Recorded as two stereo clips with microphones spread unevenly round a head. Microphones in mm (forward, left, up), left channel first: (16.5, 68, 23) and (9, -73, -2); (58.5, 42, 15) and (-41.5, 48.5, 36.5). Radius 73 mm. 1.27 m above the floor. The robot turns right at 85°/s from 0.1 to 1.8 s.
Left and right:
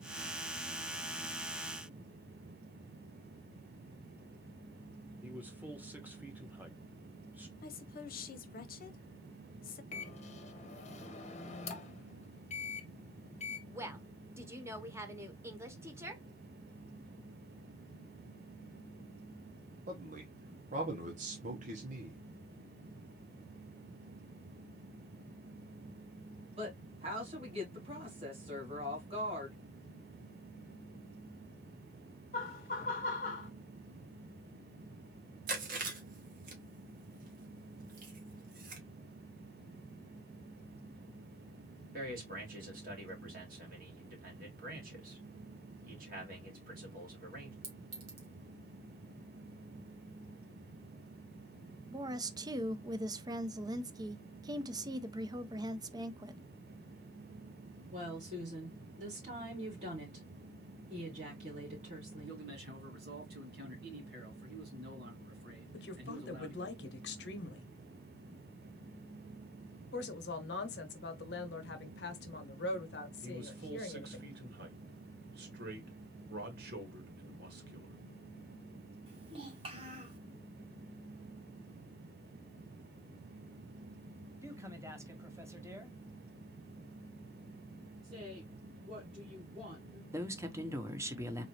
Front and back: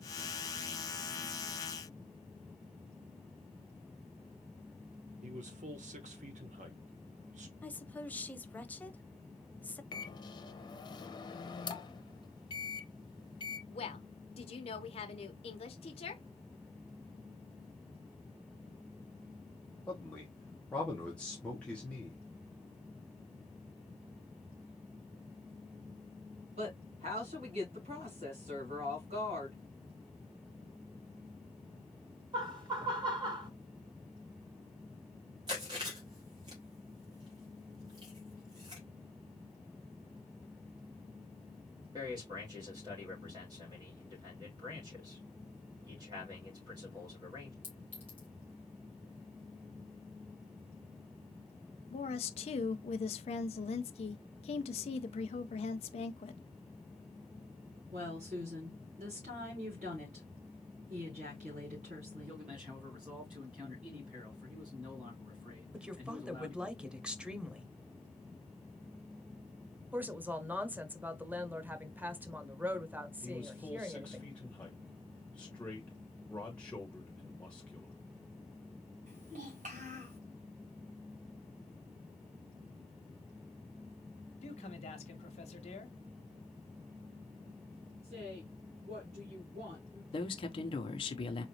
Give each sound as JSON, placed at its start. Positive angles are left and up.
{"t": 5.2, "sound": "a man speaking", "azimuth_deg": -170, "distance_m": 0.9}
{"t": 7.6, "sound": "a woman speaking", "azimuth_deg": 65, "distance_m": 0.9}
{"t": 9.9, "sound": "a microwave", "azimuth_deg": 40, "distance_m": 0.8}
{"t": 13.7, "sound": "a woman speaking", "azimuth_deg": -25, "distance_m": 1.1}
{"t": 19.9, "sound": "a man speaking", "azimuth_deg": -75, "distance_m": 1.0}
{"t": 26.6, "sound": "a woman speaking", "azimuth_deg": -140, "distance_m": 2.0}
{"t": 32.3, "sound": "laughter", "azimuth_deg": 125, "distance_m": 0.8}
{"t": 35.5, "sound": "chewing", "azimuth_deg": -130, "distance_m": 1.3}
{"t": 41.9, "sound": "a man speaking", "azimuth_deg": -120, "distance_m": 2.5}
{"t": 47.6, "sound": "a clink", "azimuth_deg": -85, "distance_m": 1.8}
{"t": 51.9, "sound": "a woman speaking", "azimuth_deg": -30, "distance_m": 0.6}
{"t": 57.9, "sound": "a woman speaking", "azimuth_deg": -140, "distance_m": 2.5}
{"t": 62.2, "sound": "a man speaking", "azimuth_deg": -100, "distance_m": 2.5}
{"t": 65.7, "sound": "a woman speaking", "azimuth_deg": 95, "distance_m": 1.0}
{"t": 69.9, "sound": "a woman speaking", "azimuth_deg": 100, "distance_m": 1.0}
{"t": 73.2, "sound": "a man speaking", "azimuth_deg": -85, "distance_m": 1.5}
{"t": 79.1, "sound": "a child speaking", "azimuth_deg": -150, "distance_m": 1.6}
{"t": 84.4, "sound": "a man speaking", "azimuth_deg": -20, "distance_m": 1.2}
{"t": 88.0, "sound": "a woman speaking", "azimuth_deg": -145, "distance_m": 1.4}
{"t": 90.1, "sound": "a man speaking", "azimuth_deg": -30, "distance_m": 1.0}